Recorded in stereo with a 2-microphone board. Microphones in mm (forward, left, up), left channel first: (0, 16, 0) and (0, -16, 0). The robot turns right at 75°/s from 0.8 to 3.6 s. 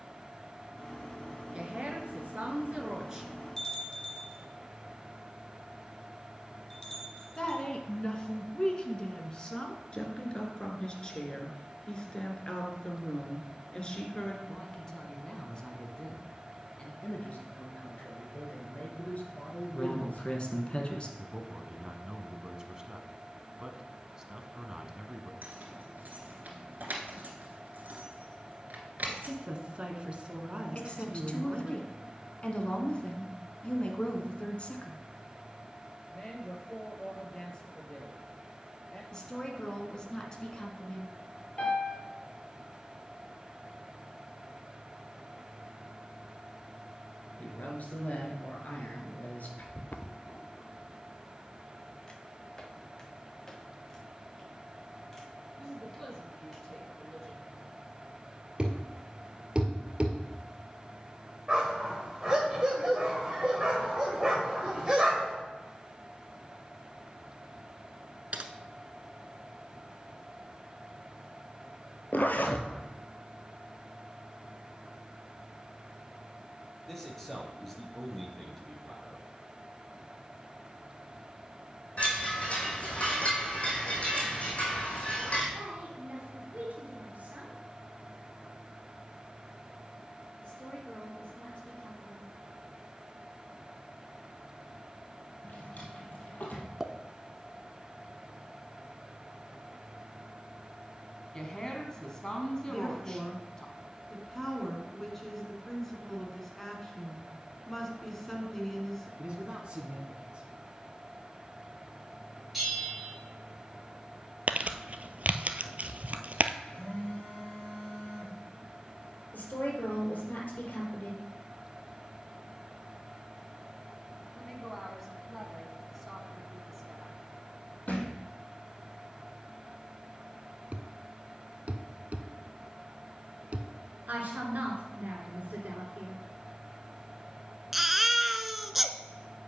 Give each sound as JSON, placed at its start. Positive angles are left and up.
{"t": 1.5, "sound": "a woman speaking", "azimuth_deg": -145, "distance_m": 2.0}
{"t": 3.6, "sound": "a bell", "side_deg": 10, "distance_m": 2.5}
{"t": 7.4, "sound": "a woman speaking", "side_deg": 25, "distance_m": 1.6}
{"t": 9.9, "sound": "a woman speaking", "side_deg": 30, "distance_m": 2.0}
{"t": 14.5, "sound": "a man speaking", "side_deg": 25, "distance_m": 1.5}
{"t": 17.0, "sound": "a man speaking", "side_deg": 50, "distance_m": 2.5}
{"t": 19.7, "sound": "a man speaking", "side_deg": 35, "distance_m": 1.6}
{"t": 21.2, "sound": "a man speaking", "side_deg": -20, "distance_m": 1.1}
{"t": 25.4, "sound": "keys jangling", "side_deg": -60, "distance_m": 1.8}
{"t": 29.3, "sound": "a woman speaking", "side_deg": -35, "distance_m": 1.8}
{"t": 30.8, "sound": "a woman speaking", "side_deg": 40, "distance_m": 1.4}
{"t": 36.1, "sound": "a man speaking", "side_deg": 20, "distance_m": 3.0}
{"t": 39.1, "sound": "a woman speaking", "side_deg": 25, "distance_m": 2.0}
{"t": 41.6, "sound": "a piano", "side_deg": 45, "distance_m": 4.0}
{"t": 47.4, "sound": "a man speaking", "side_deg": 55, "distance_m": 2.5}
{"t": 49.7, "sound": "footsteps", "side_deg": 65, "distance_m": 0.7}
{"t": 55.6, "sound": "a woman speaking", "side_deg": 10, "distance_m": 5.0}
{"t": 58.6, "sound": "a thud", "side_deg": -30, "distance_m": 1.7}
{"t": 61.5, "sound": "a dog barking", "side_deg": -20, "distance_m": 5.0}
{"t": 68.3, "sound": "typing on a keyboard", "side_deg": -45, "distance_m": 0.9}
{"t": 72.1, "sound": "a zipper", "side_deg": 65, "distance_m": 1.2}
{"t": 76.9, "sound": "a man speaking", "side_deg": 10, "distance_m": 3.0}
{"t": 82.0, "sound": "a chime", "side_deg": 45, "distance_m": 4.0}
{"t": 85.5, "sound": "a woman speaking", "side_deg": -50, "distance_m": 3.0}
{"t": 90.4, "sound": "a woman speaking", "side_deg": 30, "distance_m": 4.5}
{"t": 95.4, "sound": "a drawer", "side_deg": 50, "distance_m": 2.5}
{"t": 96.8, "sound": "a pop", "side_deg": -15, "distance_m": 0.7}
{"t": 101.3, "sound": "a woman speaking", "side_deg": 20, "distance_m": 1.4}
{"t": 102.7, "sound": "a woman speaking", "side_deg": 10, "distance_m": 2.0}
{"t": 109.2, "sound": "a man speaking", "side_deg": -35, "distance_m": 1.3}
{"t": 112.5, "sound": "a bell", "side_deg": 0, "distance_m": 3.5}
{"t": 114.5, "sound": "crumpling", "side_deg": -50, "distance_m": 0.6}
{"t": 116.7, "sound": "a phone buzzing", "side_deg": 55, "distance_m": 3.0}
{"t": 119.3, "sound": "a woman speaking", "side_deg": 65, "distance_m": 3.0}
{"t": 124.2, "sound": "a woman speaking", "side_deg": -5, "distance_m": 1.8}
{"t": 127.9, "sound": "a thud", "side_deg": 55, "distance_m": 2.5}
{"t": 130.7, "sound": "a thud", "side_deg": -50, "distance_m": 0.6}
{"t": 134.1, "sound": "a woman speaking", "side_deg": -60, "distance_m": 2.5}
{"t": 137.7, "sound": "a baby crying", "side_deg": -5, "distance_m": 0.6}